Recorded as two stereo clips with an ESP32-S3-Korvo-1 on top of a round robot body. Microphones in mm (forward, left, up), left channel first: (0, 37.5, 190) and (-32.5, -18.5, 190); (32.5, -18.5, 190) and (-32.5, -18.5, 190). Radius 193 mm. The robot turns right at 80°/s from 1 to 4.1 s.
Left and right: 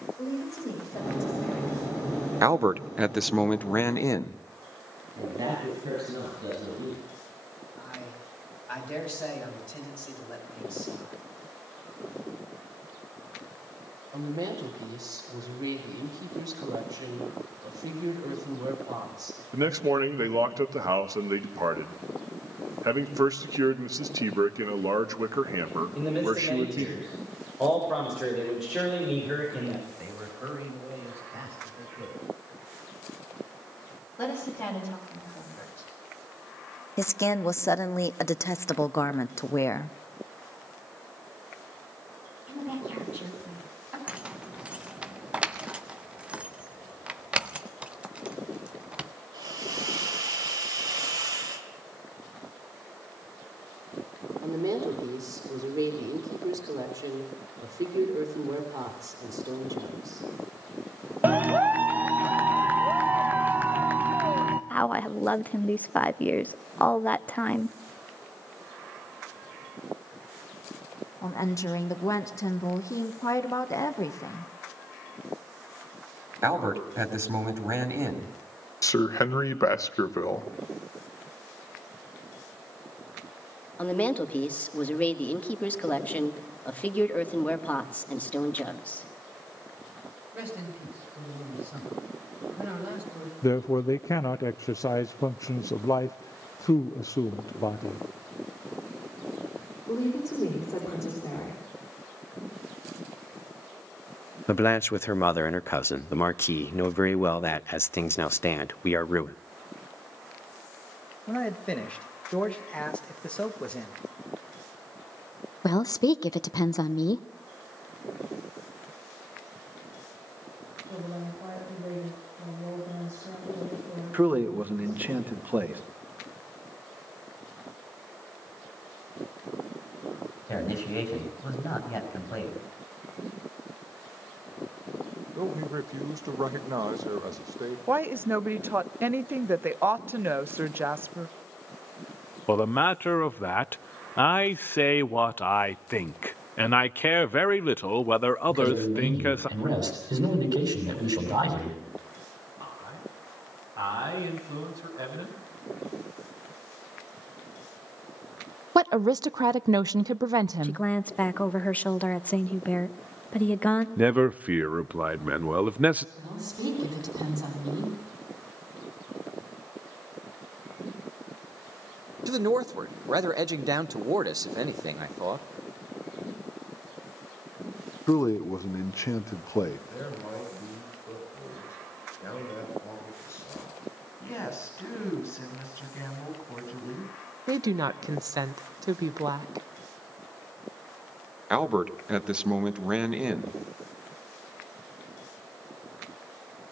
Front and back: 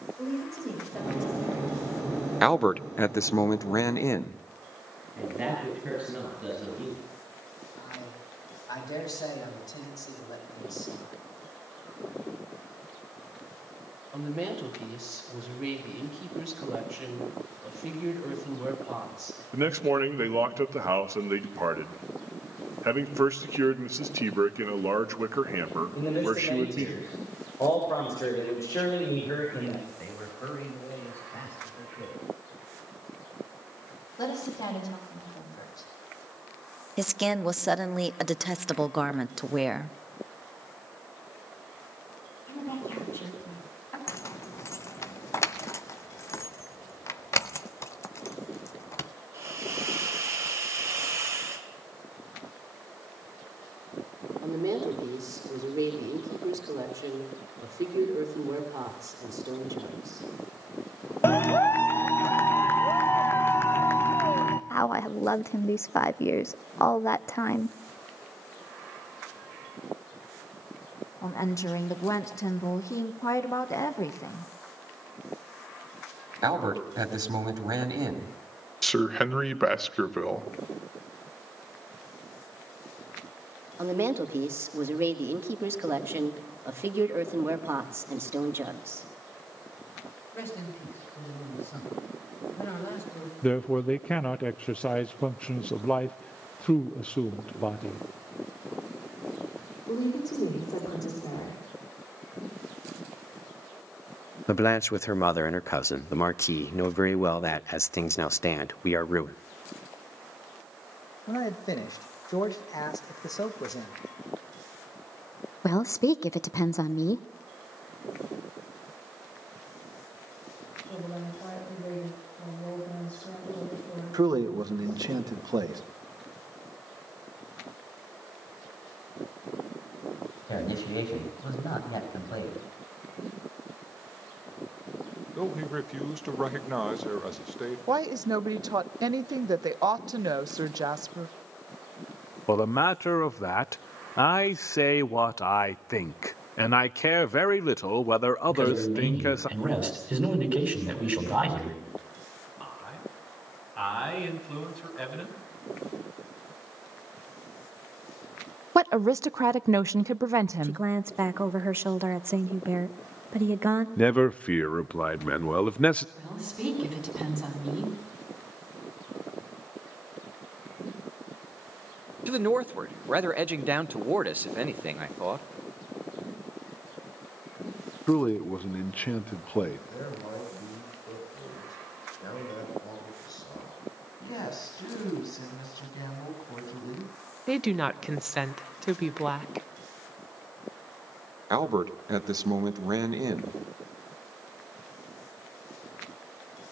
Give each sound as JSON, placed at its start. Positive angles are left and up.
{"t": 0.2, "sound": "a woman speaking", "azimuth_deg": 90, "distance_m": 7.0}
{"t": 2.4, "sound": "a man speaking", "azimuth_deg": -95, "distance_m": 1.0}
{"t": 5.2, "sound": "a man speaking", "azimuth_deg": -110, "distance_m": 9.5}
{"t": 7.8, "sound": "a man speaking", "azimuth_deg": -10, "distance_m": 9.0}
{"t": 14.1, "sound": "a woman speaking", "azimuth_deg": -95, "distance_m": 5.5}
{"t": 19.5, "sound": "a man speaking", "azimuth_deg": -140, "distance_m": 2.0}
{"t": 25.9, "sound": "a man speaking", "azimuth_deg": -35, "distance_m": 6.5}
{"t": 29.9, "sound": "a man speaking", "azimuth_deg": -55, "distance_m": 7.0}
{"t": 34.2, "sound": "a woman speaking", "azimuth_deg": -5, "distance_m": 8.5}
{"t": 37.0, "sound": "a woman speaking", "azimuth_deg": 95, "distance_m": 1.0}
{"t": 42.5, "sound": "a woman speaking", "azimuth_deg": -50, "distance_m": 8.5}
{"t": 44.1, "sound": "keys jangling", "azimuth_deg": -45, "distance_m": 0.5}
{"t": 49.3, "sound": "a hiss", "azimuth_deg": -130, "distance_m": 2.5}
{"t": 54.4, "sound": "a woman speaking", "azimuth_deg": -145, "distance_m": 3.0}
{"t": 61.2, "sound": "a clap", "azimuth_deg": -55, "distance_m": 0.8}
{"t": 64.7, "sound": "a woman speaking", "azimuth_deg": 10, "distance_m": 0.9}
{"t": 71.2, "sound": "a woman speaking", "azimuth_deg": 30, "distance_m": 1.5}
{"t": 76.4, "sound": "a man speaking", "azimuth_deg": -165, "distance_m": 2.5}
{"t": 78.8, "sound": "a man speaking", "azimuth_deg": 85, "distance_m": 1.5}
{"t": 83.8, "sound": "a woman speaking", "azimuth_deg": 130, "distance_m": 2.0}
{"t": 90.3, "sound": "a man speaking", "azimuth_deg": -55, "distance_m": 8.0}
{"t": 93.4, "sound": "a man speaking", "azimuth_deg": 70, "distance_m": 0.8}
{"t": 99.9, "sound": "a woman speaking", "azimuth_deg": 15, "distance_m": 4.5}
{"t": 104.5, "sound": "a man speaking", "azimuth_deg": 25, "distance_m": 0.6}
{"t": 111.3, "sound": "a man speaking", "azimuth_deg": -10, "distance_m": 1.9}
{"t": 115.6, "sound": "a woman speaking", "azimuth_deg": 40, "distance_m": 0.7}
{"t": 120.8, "sound": "a woman speaking", "azimuth_deg": -65, "distance_m": 6.5}
{"t": 124.1, "sound": "a man speaking", "azimuth_deg": 180, "distance_m": 1.9}
{"t": 130.5, "sound": "a man speaking", "azimuth_deg": 15, "distance_m": 6.0}
{"t": 135.4, "sound": "a man speaking", "azimuth_deg": -95, "distance_m": 1.6}
{"t": 137.9, "sound": "a woman speaking", "azimuth_deg": -175, "distance_m": 0.8}
{"t": 142.5, "sound": "a man speaking", "azimuth_deg": 15, "distance_m": 0.6}
{"t": 148.5, "sound": "a man speaking", "azimuth_deg": -105, "distance_m": 7.5}
{"t": 152.6, "sound": "a man speaking", "azimuth_deg": -80, "distance_m": 8.0}
{"t": 158.8, "sound": "a woman speaking", "azimuth_deg": -140, "distance_m": 0.6}
{"t": 160.6, "sound": "a woman speaking", "azimuth_deg": 130, "distance_m": 1.1}
{"t": 164.0, "sound": "a man speaking", "azimuth_deg": -60, "distance_m": 0.7}
{"t": 166.2, "sound": "a woman speaking", "azimuth_deg": -100, "distance_m": 10.0}
{"t": 172.3, "sound": "a man speaking", "azimuth_deg": -115, "distance_m": 1.1}
{"t": 178.1, "sound": "a man speaking", "azimuth_deg": 60, "distance_m": 1.0}
{"t": 179.9, "sound": "a man speaking", "azimuth_deg": 10, "distance_m": 7.5}
{"t": 184.2, "sound": "a woman speaking", "azimuth_deg": 10, "distance_m": 8.0}
{"t": 187.5, "sound": "a woman speaking", "azimuth_deg": -95, "distance_m": 0.9}
{"t": 191.5, "sound": "a man speaking", "azimuth_deg": 165, "distance_m": 1.3}